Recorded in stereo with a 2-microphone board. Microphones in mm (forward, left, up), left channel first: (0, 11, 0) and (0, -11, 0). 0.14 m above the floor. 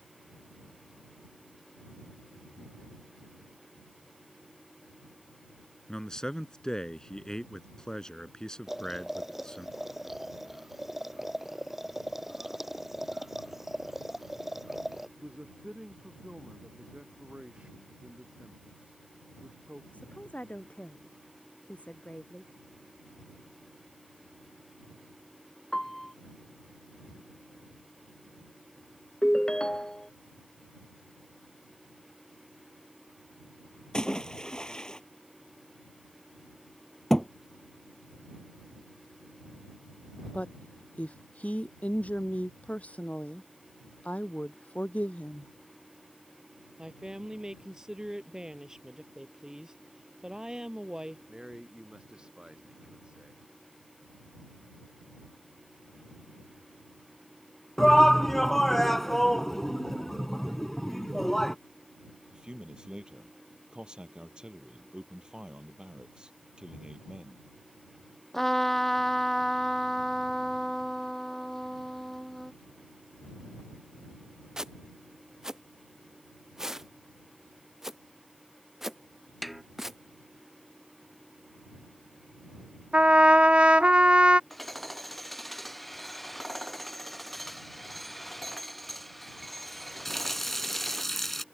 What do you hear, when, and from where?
5.9 s a man speaking: 30° left (ahead or behind)
8.7 s boiling: 10° right (ahead or behind)
15.2 s a man speaking: 50° right (ahead or behind)
19.9 s a woman speaking: 75° left (ahead or behind)
25.7 s a piano: 20° left (ahead or behind)
29.2 s a ringtone: 35° left (ahead or behind)
33.9 s a splash: 30° left (ahead or behind)
37.1 s a thud: 10° left (ahead or behind)
40.3 s a woman speaking: 75° left (ahead or behind)
46.8 s a woman speaking: 25° right (ahead or behind)
51.3 s a man speaking: 35° right (ahead or behind)
57.8 s a shout: 10° left (ahead or behind)
62.3 s a man speaking: 35° right (ahead or behind)
68.3 s a trumpet: 10° left (ahead or behind)
74.6 s footsteps: 25° right (ahead or behind); by 80.0 s 15° right (ahead or behind)
79.4 s a snare drum: centre (ahead or behind)
82.9 s a trumpet: 50° right (ahead or behind)
84.5 s hammering: 5° left (ahead or behind)
90.0 s a running tap: 10° left (ahead or behind)